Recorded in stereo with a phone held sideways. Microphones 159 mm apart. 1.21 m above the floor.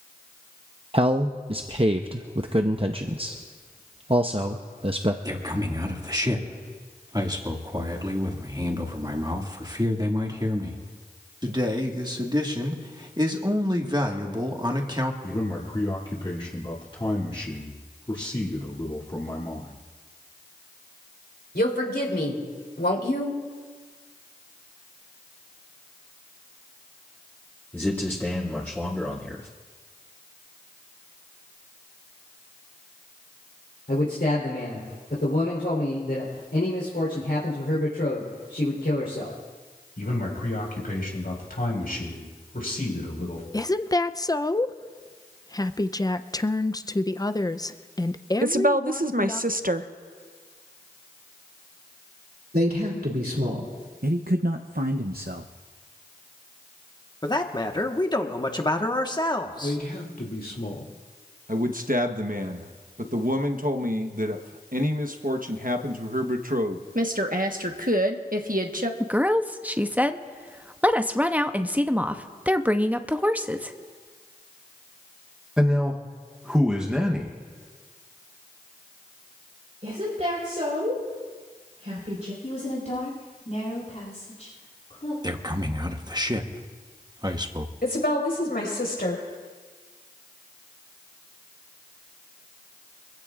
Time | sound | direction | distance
0.9 | a man speaking | 35° right (ahead or behind) | 0.6 m
5.2 | a man speaking | 25° right (ahead or behind) | 2 m
11.4 | a man speaking | 25° right (ahead or behind) | 1.6 m
15.2 | a man speaking | 35° left (ahead or behind) | 2.5 m
21.6 | a woman speaking | 85° left | 3 m
27.7 | a man speaking | 10° left (ahead or behind) | 2 m
33.9 | a man speaking | 85° left | 3.5 m
40.0 | a man speaking | 65° left (ahead or behind) | 5 m
43.5 | a woman speaking | 25° left (ahead or behind) | 0.5 m
48.4 | a woman speaking | 60° right (ahead or behind) | 0.7 m
52.5 | a man speaking | 70° right (ahead or behind) | 3 m
54.0 | a man speaking | 70° right (ahead or behind) | 0.7 m
57.2 | a man speaking | 25° left (ahead or behind) | 1.3 m
59.6 | a man speaking | 65° left (ahead or behind) | 2.5 m
61.5 | a man speaking | 60° right (ahead or behind) | 1.1 m
67.0 | a woman speaking | 60° right (ahead or behind) | 1.3 m
69.0 | a woman speaking | 10° right (ahead or behind) | 0.6 m
75.6 | a man speaking | 5° right (ahead or behind) | 0.9 m
79.8 | a woman speaking | 45° right (ahead or behind) | 4.5 m
82.4 | a woman speaking | 45° left (ahead or behind) | 8.5 m
85.2 | a man speaking | 25° right (ahead or behind) | 1.0 m
87.8 | a woman speaking | 75° left (ahead or behind) | 5 m